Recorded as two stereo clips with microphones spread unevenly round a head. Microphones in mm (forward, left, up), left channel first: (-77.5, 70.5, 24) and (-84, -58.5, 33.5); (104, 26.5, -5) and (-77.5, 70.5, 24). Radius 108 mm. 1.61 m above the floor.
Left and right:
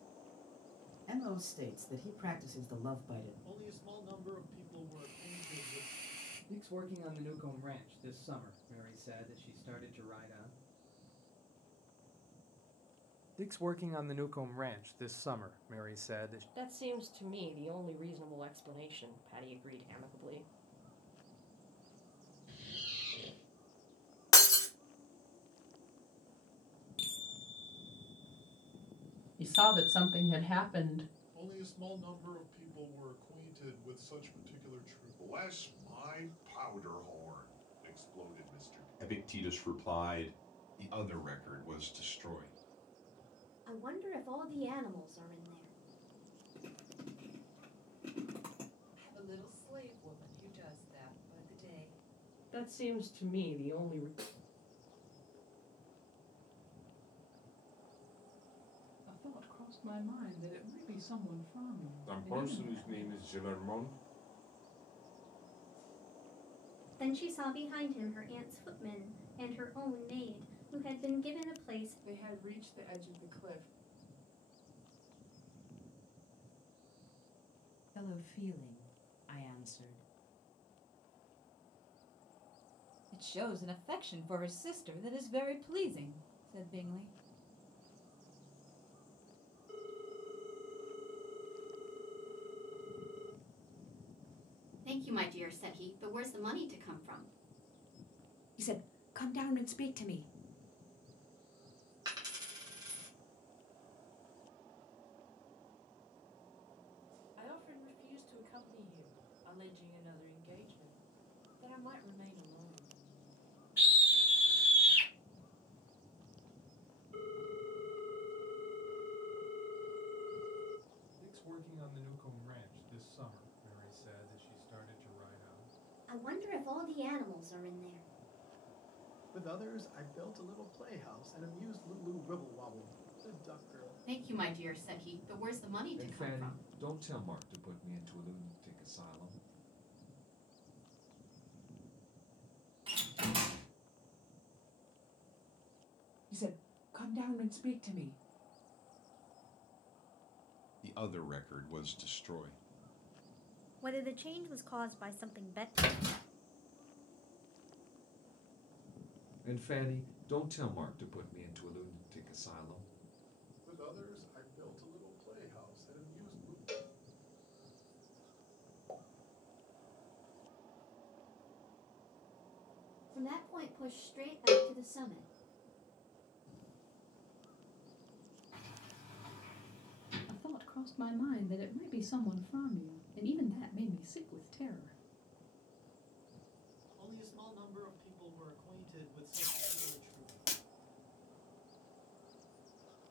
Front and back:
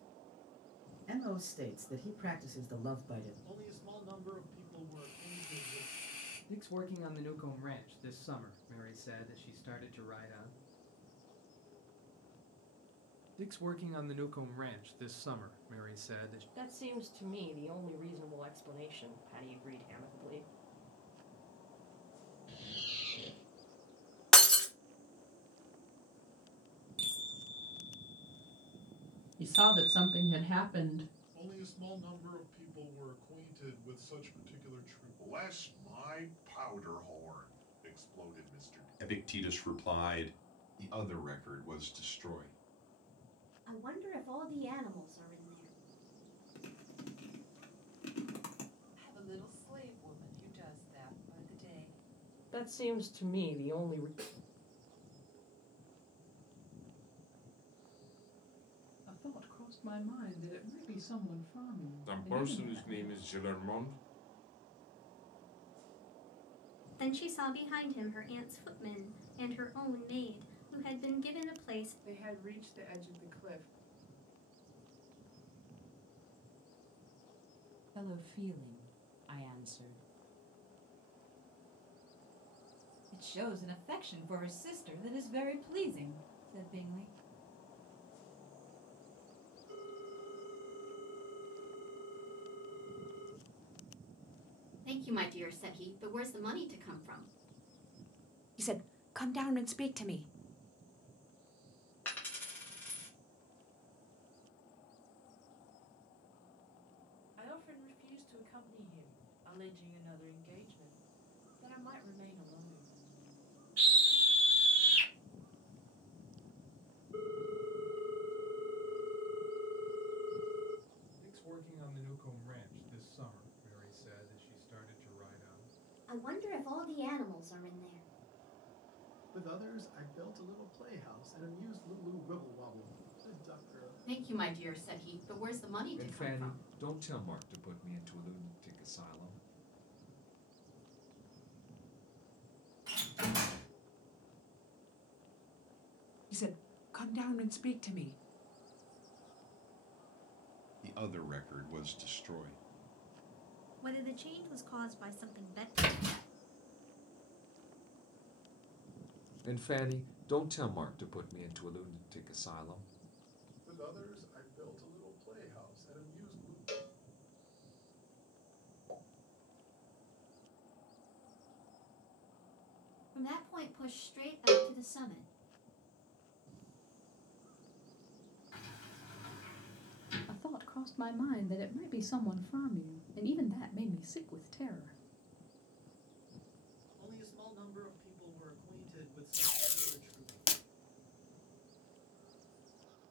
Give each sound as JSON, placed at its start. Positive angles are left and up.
{"t": 1.1, "sound": "a man speaking", "azimuth_deg": -150, "distance_m": 2.5}
{"t": 3.4, "sound": "a man speaking", "azimuth_deg": -135, "distance_m": 1.8}
{"t": 5.0, "sound": "a hiss", "azimuth_deg": -70, "distance_m": 1.5}
{"t": 6.5, "sound": "a man speaking", "azimuth_deg": -35, "distance_m": 0.5}
{"t": 13.4, "sound": "a man speaking", "azimuth_deg": -165, "distance_m": 0.5}
{"t": 16.6, "sound": "a woman speaking", "azimuth_deg": -135, "distance_m": 0.9}
{"t": 22.5, "sound": "a squeak", "azimuth_deg": -80, "distance_m": 2.5}
{"t": 24.3, "sound": "breaking glass", "azimuth_deg": 95, "distance_m": 0.7}
{"t": 27.0, "sound": "a chime", "azimuth_deg": 115, "distance_m": 0.6}
{"t": 29.4, "sound": "a woman speaking", "azimuth_deg": 175, "distance_m": 1.5}
{"t": 31.3, "sound": "a man speaking", "azimuth_deg": -145, "distance_m": 2.5}
{"t": 35.2, "sound": "a man speaking", "azimuth_deg": -135, "distance_m": 2.0}
{"t": 39.0, "sound": "a man speaking", "azimuth_deg": 10, "distance_m": 1.2}
{"t": 40.8, "sound": "a man speaking", "azimuth_deg": -120, "distance_m": 2.0}
{"t": 43.7, "sound": "a woman speaking", "azimuth_deg": -150, "distance_m": 1.4}
{"t": 46.5, "sound": "chewing", "azimuth_deg": -25, "distance_m": 1.0}
{"t": 49.0, "sound": "a woman speaking", "azimuth_deg": -140, "distance_m": 2.5}
{"t": 52.5, "sound": "a woman speaking", "azimuth_deg": 60, "distance_m": 0.7}
{"t": 54.2, "sound": "a snare drum", "azimuth_deg": -145, "distance_m": 2.5}
{"t": 59.1, "sound": "a woman speaking", "azimuth_deg": -70, "distance_m": 1.1}
{"t": 62.1, "sound": "a man speaking", "azimuth_deg": 10, "distance_m": 0.9}
{"t": 67.0, "sound": "a woman speaking", "azimuth_deg": 0, "distance_m": 1.0}
{"t": 72.0, "sound": "a woman speaking", "azimuth_deg": -140, "distance_m": 2.5}
{"t": 78.0, "sound": "a woman speaking", "azimuth_deg": 110, "distance_m": 1.1}
{"t": 83.1, "sound": "a woman speaking", "azimuth_deg": -145, "distance_m": 1.0}
{"t": 89.7, "sound": "a ringtone", "azimuth_deg": -175, "distance_m": 1.5}
{"t": 94.8, "sound": "a woman speaking", "azimuth_deg": -130, "distance_m": 2.0}
{"t": 98.6, "sound": "a woman speaking", "azimuth_deg": 80, "distance_m": 0.6}
{"t": 102.0, "sound": "a dropped coin", "azimuth_deg": -105, "distance_m": 1.2}
{"t": 107.4, "sound": "a woman speaking", "azimuth_deg": -130, "distance_m": 2.5}
{"t": 113.8, "sound": "a scream", "azimuth_deg": -160, "distance_m": 1.8}
{"t": 117.1, "sound": "a ringtone", "azimuth_deg": -125, "distance_m": 1.9}
{"t": 121.2, "sound": "a man speaking", "azimuth_deg": -145, "distance_m": 2.5}
{"t": 126.1, "sound": "a woman speaking", "azimuth_deg": -95, "distance_m": 2.0}
{"t": 129.3, "sound": "a man speaking", "azimuth_deg": 170, "distance_m": 1.3}
{"t": 134.1, "sound": "a woman speaking", "azimuth_deg": -90, "distance_m": 2.5}
{"t": 135.9, "sound": "a man speaking", "azimuth_deg": -60, "distance_m": 0.6}
{"t": 142.9, "sound": "a door slam", "azimuth_deg": -130, "distance_m": 1.1}
{"t": 146.3, "sound": "a woman speaking", "azimuth_deg": -25, "distance_m": 0.7}
{"t": 150.8, "sound": "a man speaking", "azimuth_deg": 130, "distance_m": 0.5}
{"t": 153.8, "sound": "a woman speaking", "azimuth_deg": -170, "distance_m": 0.6}
{"t": 155.8, "sound": "a splash", "azimuth_deg": -145, "distance_m": 2.0}
{"t": 159.4, "sound": "a man speaking", "azimuth_deg": 50, "distance_m": 0.5}
{"t": 163.7, "sound": "a man speaking", "azimuth_deg": -130, "distance_m": 2.5}
{"t": 166.7, "sound": "a cowbell", "azimuth_deg": 0, "distance_m": 1.7}
{"t": 168.9, "sound": "a pop", "azimuth_deg": -170, "distance_m": 1.5}
{"t": 173.2, "sound": "a woman speaking", "azimuth_deg": -20, "distance_m": 0.9}
{"t": 174.5, "sound": "a cowbell", "azimuth_deg": 125, "distance_m": 1.2}
{"t": 178.5, "sound": "a sliding door", "azimuth_deg": -35, "distance_m": 1.3}
{"t": 180.3, "sound": "a woman speaking", "azimuth_deg": 55, "distance_m": 0.6}
{"t": 187.0, "sound": "a man speaking", "azimuth_deg": -140, "distance_m": 2.5}
{"t": 189.3, "sound": "tape being pulled", "azimuth_deg": 45, "distance_m": 0.6}